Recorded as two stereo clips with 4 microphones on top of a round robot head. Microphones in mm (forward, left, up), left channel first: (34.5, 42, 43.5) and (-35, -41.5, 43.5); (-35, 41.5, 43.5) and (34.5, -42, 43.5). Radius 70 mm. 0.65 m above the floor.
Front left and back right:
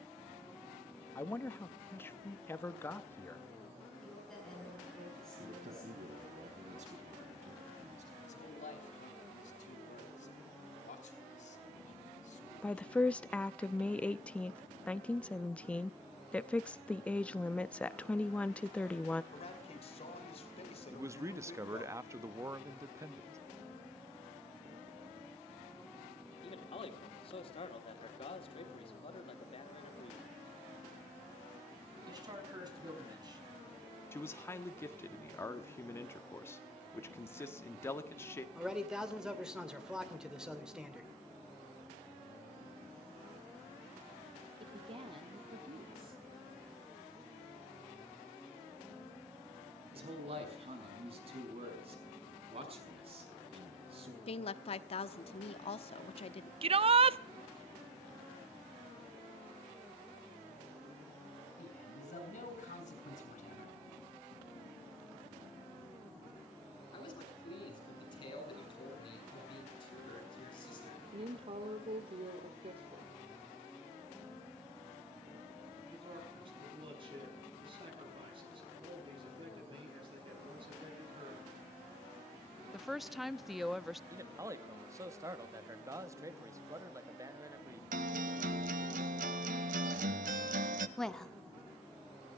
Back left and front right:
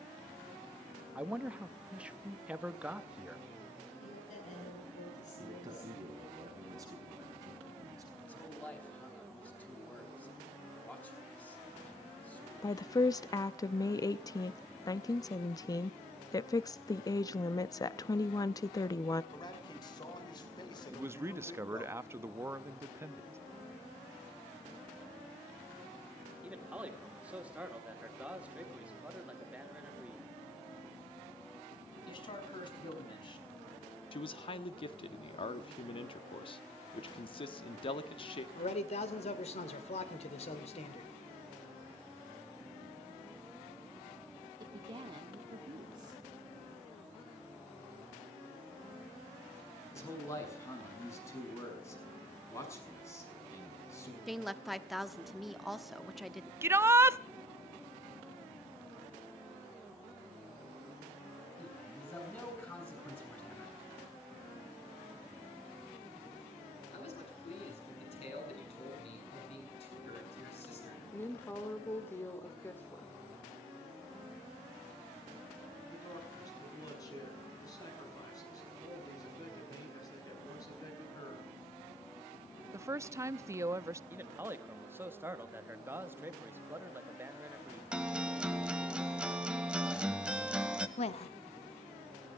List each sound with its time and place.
1.1 s a man speaking: 15° left, 1.3 m
4.0 s a woman speaking: 135° left, 9 m
5.4 s a man speaking: 110° right, 6.5 m
8.2 s a man speaking: 50° left, 4 m
12.6 s a woman speaking: 120° left, 0.6 m
19.3 s a man speaking: 80° left, 3.5 m
20.9 s a man speaking: 95° right, 0.8 m
26.4 s a man speaking: 25° left, 2.5 m
32.1 s a man speaking: 175° left, 4.5 m
34.1 s a man speaking: 115° left, 1.5 m
38.5 s a man speaking: 145° left, 2.5 m
44.6 s a woman speaking: 95° right, 1.7 m
49.9 s a man speaking: 165° right, 6 m
54.3 s a woman speaking: 40° left, 1.1 m
56.6 s a shout: 115° right, 0.8 m
61.6 s a man speaking: 60° left, 6.5 m
66.9 s a man speaking: 100° left, 8 m
71.1 s a woman speaking: 160° right, 1.8 m
75.9 s a man speaking: 175° right, 7.5 m
82.7 s a woman speaking: 45° right, 0.5 m
84.1 s a man speaking: 100° right, 1.3 m
87.9 s a guitar: 130° right, 0.9 m
91.0 s a woman speaking: 135° left, 1.3 m